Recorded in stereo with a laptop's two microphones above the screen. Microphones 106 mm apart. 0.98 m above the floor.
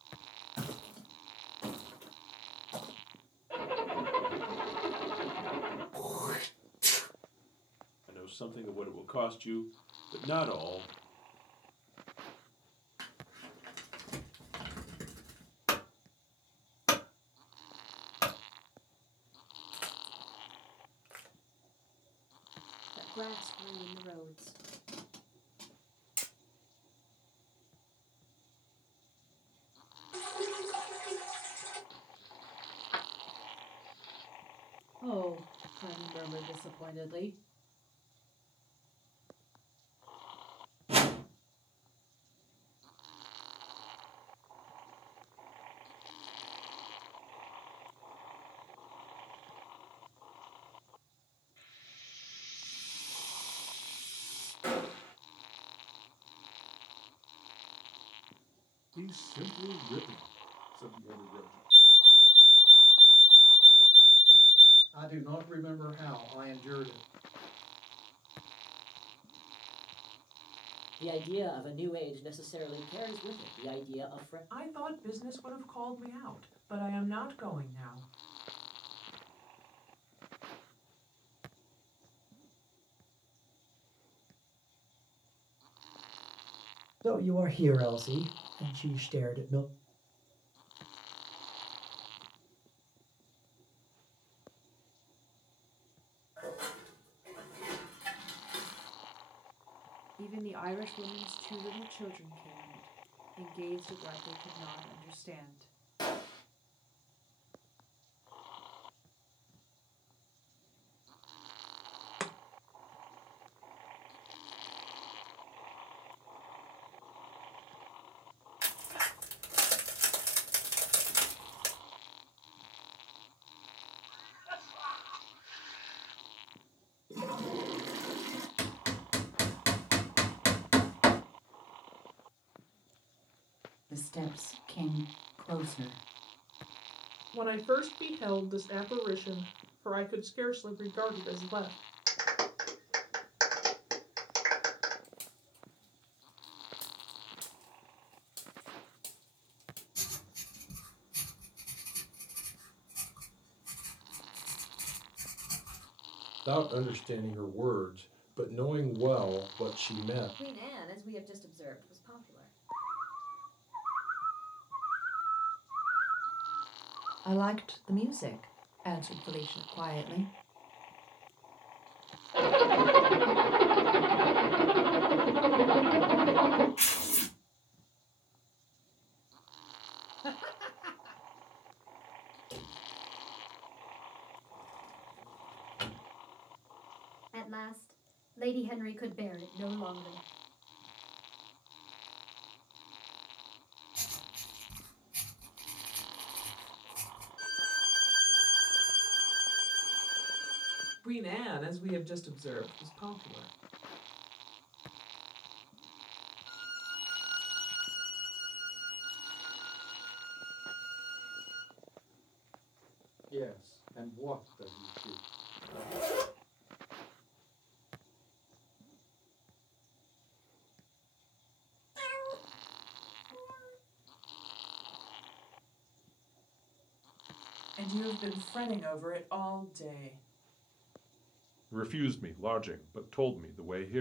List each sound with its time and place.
0.6 s footsteps: 10° right (ahead or behind), 2.5 m; by 2.9 s 40° right (ahead or behind), 2.0 m
3.5 s a zipper: 20° right (ahead or behind), 2 m
5.9 s throat clearing: 30° left (ahead or behind), 1.7 m
8.1 s a man speaking: 60° left (ahead or behind), 0.6 m
13.0 s crumpling: 35° right (ahead or behind), 1.1 m
15.7 s a clunk: 30° left (ahead or behind), 1.1 m
19.7 s crushing: 15° right (ahead or behind), 0.6 m
22.9 s a woman speaking: 40° left (ahead or behind), 1.5 m
24.4 s tape being pulled: 10° left (ahead or behind), 1.5 m
26.2 s hammering: 15° left (ahead or behind), 2 m
30.1 s dripping: 20° left (ahead or behind), 2 m
31.9 s keys jangling: 40° left (ahead or behind), 0.5 m
35.0 s a woman speaking: 15° right (ahead or behind), 1.5 m
40.9 s a whoosh: 70° right (ahead or behind), 0.7 m
51.6 s frying: 30° left (ahead or behind), 1.6 m
54.6 s a gunshot: 25° left (ahead or behind), 1.7 m
59.0 s a man speaking: 35° right (ahead or behind), 0.9 m
61.7 s a fire alarm: 5° right (ahead or behind), 2 m
64.9 s a man speaking: 25° right (ahead or behind), 1.9 m
71.0 s a man speaking: 40° left (ahead or behind), 1.1 m
74.5 s a woman speaking: 15° right (ahead or behind), 2 m
87.0 s a man speaking: 35° right (ahead or behind), 0.6 m
96.4 s dishes clattering: 15° right (ahead or behind), 2.5 m
100.2 s a woman speaking: 15° right (ahead or behind), 1.1 m
106.0 s a gunshot: 40° left (ahead or behind), 0.8 m
112.2 s chopping: centre (ahead or behind), 0.6 m
118.6 s a crack: 30° right (ahead or behind), 1.8 m
124.1 s a cough: 20° right (ahead or behind), 2 m
127.1 s a toilet flushing: 30° right (ahead or behind), 0.6 m
128.6 s hammering: 25° left (ahead or behind), 1.1 m
133.9 s a woman speaking: 25° left (ahead or behind), 2.5 m
137.3 s a woman speaking: 40° right (ahead or behind), 0.6 m
142.1 s a clap: 40° right (ahead or behind), 0.8 m
145.0 s a pop: 45° right (ahead or behind), 1.6 m
149.9 s writing: 40° left (ahead or behind), 1.7 m
156.5 s a man speaking: 65° right (ahead or behind), 0.7 m
160.4 s a woman speaking: 40° right (ahead or behind), 1.4 m
162.7 s a bird: 5° right (ahead or behind), 0.7 m
167.2 s a woman speaking: 15° left (ahead or behind), 0.6 m
172.3 s a zipper: 45° right (ahead or behind), 1.5 m
176.8 s tearing paper: 85° left, 0.8 m
180.2 s laughter: 35° left (ahead or behind), 0.6 m
182.5 s a drawer: 35° left (ahead or behind), 1.3 m
187.3 s a woman speaking: 20° left (ahead or behind), 1.7 m
193.9 s writing: 15° right (ahead or behind), 2 m
197.4 s a violin: 40° left (ahead or behind), 0.5 m
201.0 s a woman speaking: 5° right (ahead or behind), 2.0 m
206.5 s a violin: 65° right (ahead or behind), 0.9 m
213.3 s a man speaking: 35° left (ahead or behind), 1.2 m
215.6 s a zipper: 50° left (ahead or behind), 0.9 m
221.9 s a cat meowing: 45° left (ahead or behind), 1.4 m
227.8 s a woman speaking: 20° left (ahead or behind), 2.0 m
231.7 s a man speaking: 10° right (ahead or behind), 0.7 m